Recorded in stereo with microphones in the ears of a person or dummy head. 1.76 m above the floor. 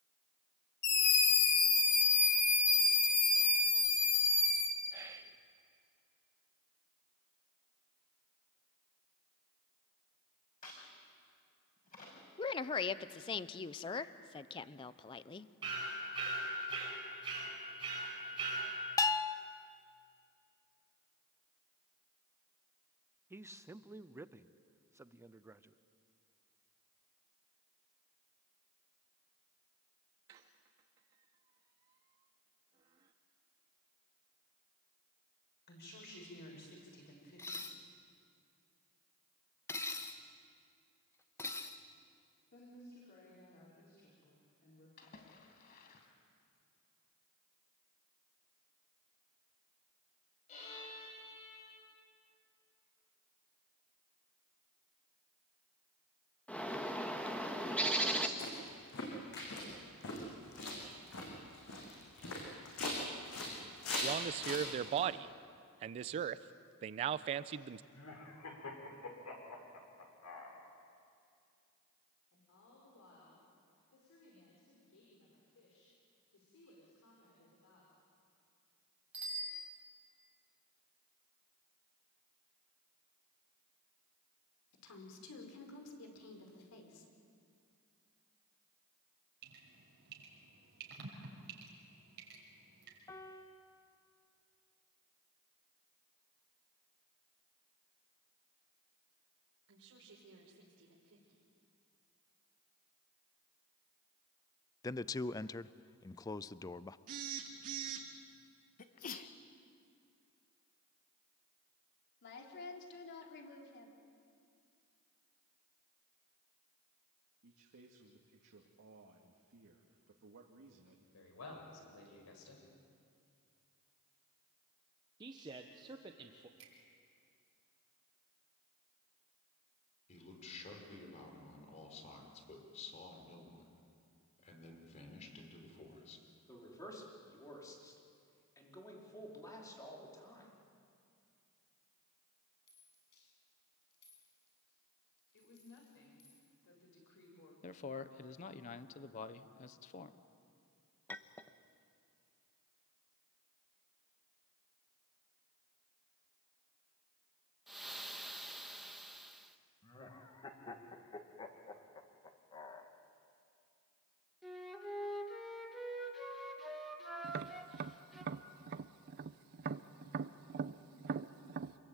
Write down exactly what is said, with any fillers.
We're in a hurry if it's the same to you, sir, said Captain Bell politely. He's simply ripping, said the undergraduate. I'm sure she's nearer sixty than fifty. Then Mister Graham wrapped his chisel and ripped it. Beyond the sphere of their body, and this earth, they now fancied them. And all the while, the serving man stood gaping at the fish to see what his comrade was about. At times, too, can a glimpse be obtained of the face. I'm sure she's nearer sixty than fifty. Then the two entered and closed the door behind. My friends, do not remove him. Each face was a picture of awe and fear, but for what reason? Very well, said Lady Augusta. He said, serpent in foot. He looked sharply about him on all sides, but saw no one, and then vanished into the forest. The reverse is the worst, and going full blast all the time. It was nothing that the decree bore. Therefore, it is not united to the body as its form.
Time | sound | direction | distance
0.8 | a scream | 55° left (ahead or behind) | 5 m
4.9 | whispering | 20° right (ahead or behind) | 1.5 m
10.6 | a crack | 40° left (ahead or behind) | 6 m
12.4 | a woman speaking | 25° left (ahead or behind) | 0.8 m
15.6 | hammering | 30° right (ahead or behind) | 8 m
19.0 | a bell | 15° left (ahead or behind) | 0.8 m
23.3 | a man speaking | 15° right (ahead or behind) | 0.7 m
30.3 | a squeak | 20° right (ahead or behind) | 1.2 m
35.7 | a woman speaking | 55° left (ahead or behind) | 7.5 m
37.4 | dishes clattering | 10° left (ahead or behind) | 1.1 m
42.5 | a woman speaking | 50° left (ahead or behind) | 6 m
45.0 | a splash | 45° left (ahead or behind) | 3.5 m
50.5 | a violin | 35° left (ahead or behind) | 10 m
56.5 | a bird | 5° left (ahead or behind) | 1.5 m
58.4 | footsteps | 60° left (ahead or behind) | 9 m
64.0 | a man speaking | 35° right (ahead or behind) | 0.7 m
67.9 | laughter | 90° left | 6 m
72.3 | a woman speaking | 80° left | 6 m
79.1 | a bicycle bell | 10° right (ahead or behind) | 8 m
84.7 | a woman speaking | 85° left | 5 m
89.4 | dripping | 60° right (ahead or behind) | 6 m
93.1 | a piano | 15° left (ahead or behind) | 1.9 m
99.7 | a woman speaking | 80° right | 5 m
104.8 | a man speaking | 20° left (ahead or behind) | 0.6 m
107.1 | a phone buzzing | 50° right (ahead or behind) | 2 m
108.8 | a sneeze | 40° left (ahead or behind) | 1.5 m
112.2 | a woman speaking | 60° left (ahead or behind) | 4.5 m
117.4 | a man speaking | 65° right (ahead or behind) | 2 m
121.1 | a man speaking | 85° left | 7 m
125.2 | a man speaking | 30° right (ahead or behind) | 1.3 m
126.6 | a finger snap | 80° right | 6.5 m
130.1 | a man speaking | 35° left (ahead or behind) | 5.5 m
136.5 | a man speaking | 15° left (ahead or behind) | 5.5 m
142.7 | a rattle | 60° left (ahead or behind) | 8 m
145.3 | a woman speaking | 65° left (ahead or behind) | 8 m
147.6 | a man speaking | 40° left (ahead or behind) | 1.2 m
151.1 | a clink | 10° left (ahead or behind) | 0.9 m
157.7 | frying | 5° right (ahead or behind) | 1.3 m
159.8 | laughter | 25° left (ahead or behind) | 2.5 m
164.4 | a flute | 5° right (ahead or behind) | 2.5 m
167.2 | tapping | 45° right (ahead or behind) | 0.8 m